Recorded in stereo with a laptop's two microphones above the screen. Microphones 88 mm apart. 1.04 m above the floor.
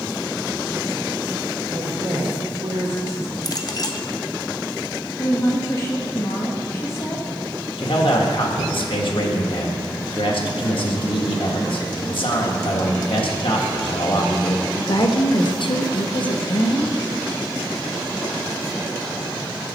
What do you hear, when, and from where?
1.7 s a woman speaking: 45° right (ahead or behind), 3.5 m
3.4 s a clink: 45° left (ahead or behind), 0.6 m
5.2 s a woman speaking: 35° left (ahead or behind), 1.4 m
7.8 s a man speaking: 75° left (ahead or behind), 1.5 m
14.8 s a woman speaking: 65° left (ahead or behind), 0.9 m